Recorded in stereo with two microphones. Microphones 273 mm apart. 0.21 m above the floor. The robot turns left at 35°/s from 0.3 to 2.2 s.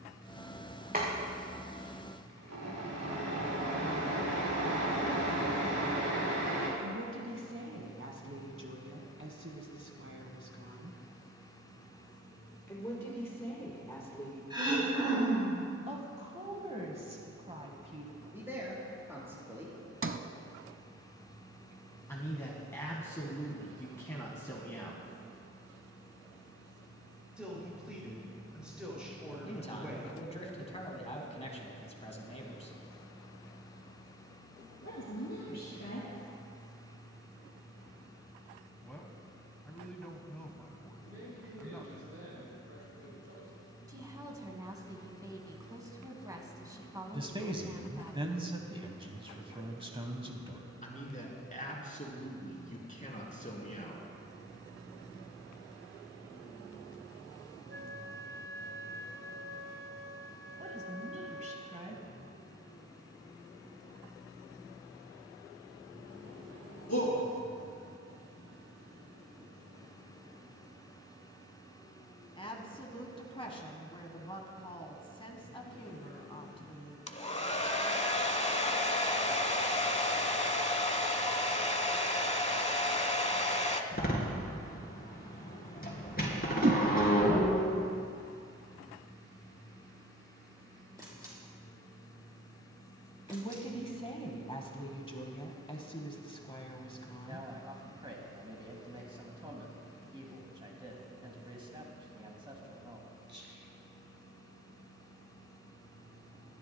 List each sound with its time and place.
0.9 s boiling: 30° right, 4 m; by 6.7 s 75° right, 4 m
6.8 s a woman speaking: 50° right (ahead or behind), 1.8 m
12.7 s a woman speaking: 10° left (ahead or behind), 5 m
14.5 s throat clearing: 15° right (ahead or behind), 4.5 m
15.9 s a woman speaking: 20° right (ahead or behind), 1.2 m
18.2 s a man speaking: 10° right (ahead or behind), 3.5 m
20.0 s a sliding door: 50° right (ahead or behind), 0.6 m
22.1 s a man speaking: 10° left (ahead or behind), 1.4 m
27.4 s a man speaking: 5° right (ahead or behind), 4 m
29.4 s a man speaking: 25° left (ahead or behind), 1.6 m
34.8 s a woman speaking: 55° left (ahead or behind), 3.5 m
38.8 s a man speaking: 5° left (ahead or behind), 1.0 m
41.0 s a man speaking: 55° right (ahead or behind), 4.5 m
43.9 s a woman speaking: 15° right (ahead or behind), 1.6 m
47.1 s a man speaking: 20° right (ahead or behind), 1.1 m
50.8 s a man speaking: 25° left (ahead or behind), 2.5 m
57.7 s a flute: 45° right (ahead or behind), 0.8 m
60.6 s a woman speaking: 25° right (ahead or behind), 1.7 m
66.9 s a shout: 60° left (ahead or behind), 3 m
72.4 s a woman speaking: 20° left (ahead or behind), 1.3 m
77.1 s a hair dryer: 25° left (ahead or behind), 0.6 m
83.9 s a door slam: 35° left (ahead or behind), 2.5 m
86.6 s a whoosh: 45° right (ahead or behind), 0.6 m
91.0 s a camera shutter: 10° right (ahead or behind), 3 m
93.3 s a woman speaking: 20° left (ahead or behind), 1.2 m
97.3 s a man speaking: 20° right (ahead or behind), 1.5 m
103.3 s whispering: 40° right (ahead or behind), 4 m